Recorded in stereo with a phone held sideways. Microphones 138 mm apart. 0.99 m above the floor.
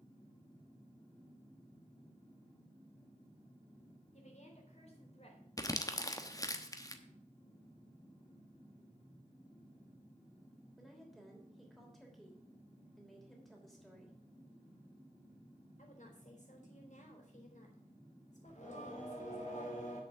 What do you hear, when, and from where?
4.1 s a woman speaking: 55° left (ahead or behind), 3 m; by 5.5 s 45° left (ahead or behind), 4 m
5.6 s crumpling: 25° left (ahead or behind), 0.9 m
10.8 s a woman speaking: centre (ahead or behind), 3.5 m
15.8 s a woman speaking: 60° left (ahead or behind), 4 m
18.4 s singing: 60° left (ahead or behind), 3 m